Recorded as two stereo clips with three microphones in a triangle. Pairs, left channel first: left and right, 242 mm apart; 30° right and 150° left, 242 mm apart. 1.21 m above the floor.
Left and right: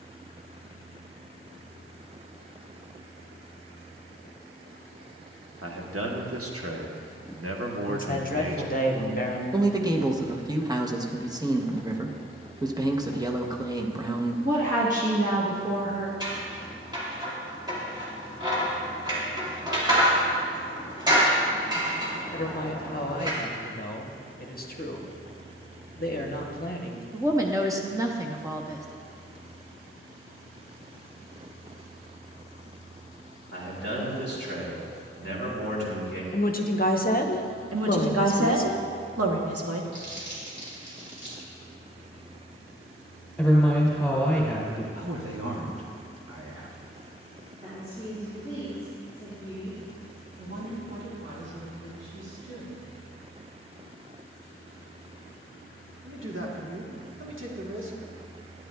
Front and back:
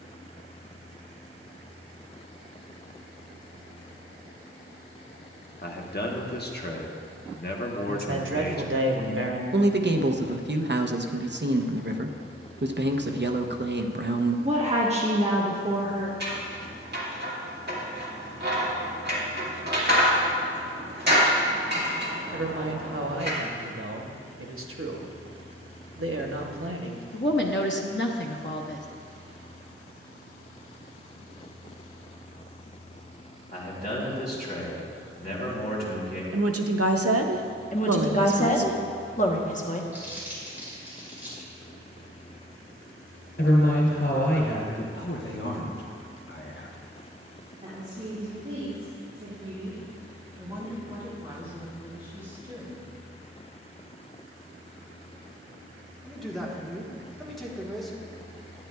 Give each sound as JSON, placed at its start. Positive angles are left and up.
{"t": 5.6, "sound": "a man speaking", "azimuth_deg": -75, "distance_m": 1.0}
{"t": 7.9, "sound": "a man speaking", "azimuth_deg": 135, "distance_m": 0.9}
{"t": 9.5, "sound": "a man speaking", "azimuth_deg": -160, "distance_m": 0.7}
{"t": 14.4, "sound": "a woman speaking", "azimuth_deg": -145, "distance_m": 1.1}
{"t": 16.2, "sound": "scissors", "azimuth_deg": -160, "distance_m": 1.7}
{"t": 22.3, "sound": "a man speaking", "azimuth_deg": 135, "distance_m": 0.9}
{"t": 27.1, "sound": "a woman speaking", "azimuth_deg": -15, "distance_m": 0.6}
{"t": 33.5, "sound": "a man speaking", "azimuth_deg": -80, "distance_m": 3.5}
{"t": 36.3, "sound": "a woman speaking", "azimuth_deg": 140, "distance_m": 0.6}
{"t": 37.7, "sound": "a woman speaking", "azimuth_deg": -90, "distance_m": 1.0}
{"t": 39.9, "sound": "crumpling", "azimuth_deg": -130, "distance_m": 2.5}
{"t": 43.4, "sound": "a man speaking", "azimuth_deg": 5, "distance_m": 2.5}
{"t": 45.0, "sound": "a man speaking", "azimuth_deg": -70, "distance_m": 1.0}
{"t": 47.6, "sound": "a woman speaking", "azimuth_deg": -150, "distance_m": 2.5}
{"t": 50.4, "sound": "a woman speaking", "azimuth_deg": -130, "distance_m": 3.5}
{"t": 56.0, "sound": "a man speaking", "azimuth_deg": -120, "distance_m": 1.4}